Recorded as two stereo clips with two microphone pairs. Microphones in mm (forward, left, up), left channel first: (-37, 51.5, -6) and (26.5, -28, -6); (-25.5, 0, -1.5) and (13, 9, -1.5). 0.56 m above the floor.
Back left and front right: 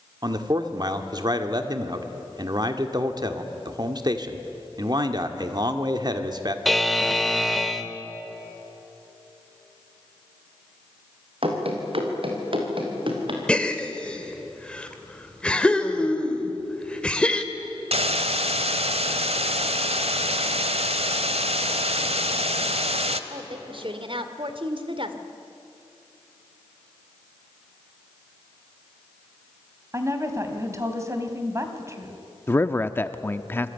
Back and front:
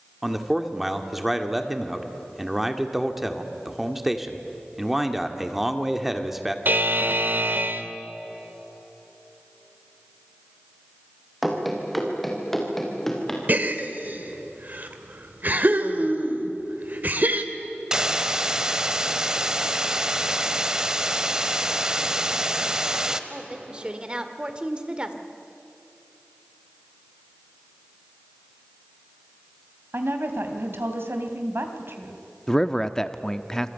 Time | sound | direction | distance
0.2 | a man speaking | 70° right | 1.6 m
6.7 | a buzzer | 40° left | 1.6 m
11.4 | running footsteps | 75° right | 5.5 m
13.5 | a gasp | 50° left | 2 m
17.9 | a hiss | 60° right | 1.3 m
23.3 | a woman speaking | 50° right | 2 m
29.9 | a woman speaking | 10° left | 3 m
32.5 | a man speaking | 150° left | 0.7 m